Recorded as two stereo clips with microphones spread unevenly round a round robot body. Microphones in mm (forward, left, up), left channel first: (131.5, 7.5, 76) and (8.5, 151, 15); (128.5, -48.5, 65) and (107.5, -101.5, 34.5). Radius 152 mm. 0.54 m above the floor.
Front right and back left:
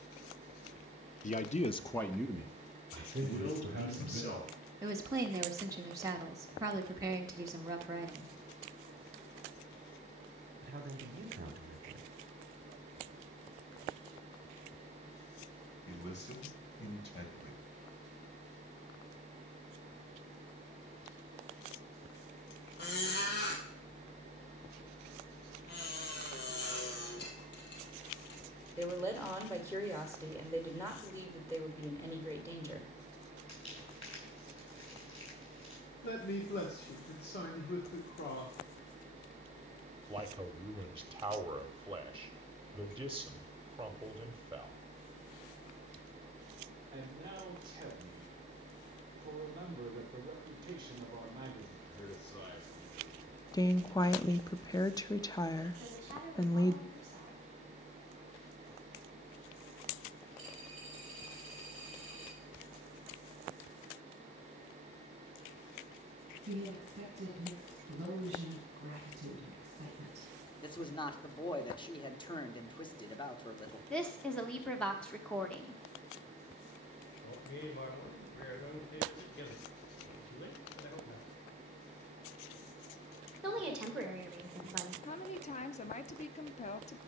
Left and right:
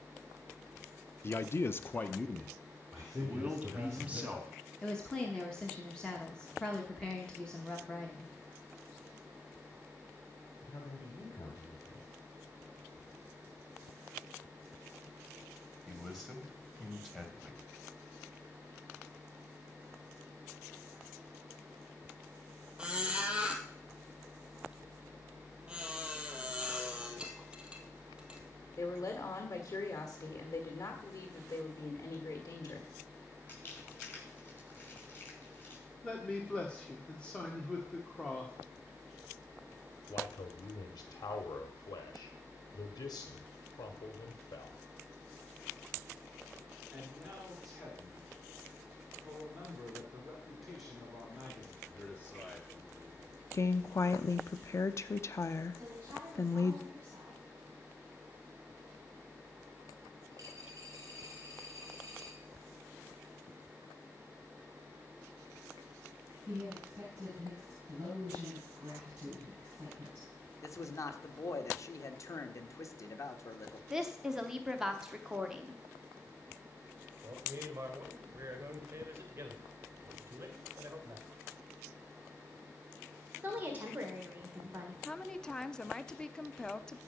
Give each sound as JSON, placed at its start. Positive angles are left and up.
{"t": 1.2, "sound": "a man speaking", "azimuth_deg": 5, "distance_m": 1.1}
{"t": 3.2, "sound": "a man speaking", "azimuth_deg": -45, "distance_m": 4.0}
{"t": 4.8, "sound": "a woman speaking", "azimuth_deg": 170, "distance_m": 0.9}
{"t": 10.6, "sound": "a man speaking", "azimuth_deg": 135, "distance_m": 1.3}
{"t": 15.9, "sound": "a man speaking", "azimuth_deg": -25, "distance_m": 3.0}
{"t": 22.8, "sound": "a squeak", "azimuth_deg": -35, "distance_m": 2.5}
{"t": 28.8, "sound": "a woman speaking", "azimuth_deg": 35, "distance_m": 1.7}
{"t": 33.5, "sound": "crumpling", "azimuth_deg": 10, "distance_m": 6.0}
{"t": 36.0, "sound": "a man speaking", "azimuth_deg": -25, "distance_m": 1.8}
{"t": 40.1, "sound": "a man speaking", "azimuth_deg": 65, "distance_m": 1.2}
{"t": 46.9, "sound": "a man speaking", "azimuth_deg": 180, "distance_m": 1.9}
{"t": 51.9, "sound": "a man speaking", "azimuth_deg": 10, "distance_m": 8.0}
{"t": 53.5, "sound": "a woman speaking", "azimuth_deg": 35, "distance_m": 0.7}
{"t": 55.8, "sound": "a woman speaking", "azimuth_deg": -155, "distance_m": 4.5}
{"t": 60.3, "sound": "a dropped coin", "azimuth_deg": -135, "distance_m": 6.0}
{"t": 66.5, "sound": "a woman speaking", "azimuth_deg": -175, "distance_m": 5.0}
{"t": 70.6, "sound": "a man speaking", "azimuth_deg": 25, "distance_m": 1.3}
{"t": 73.9, "sound": "a woman speaking", "azimuth_deg": -150, "distance_m": 0.9}
{"t": 77.2, "sound": "a man speaking", "azimuth_deg": -95, "distance_m": 2.5}
{"t": 83.4, "sound": "a woman speaking", "azimuth_deg": -150, "distance_m": 1.7}
{"t": 85.0, "sound": "a woman speaking", "azimuth_deg": -80, "distance_m": 0.7}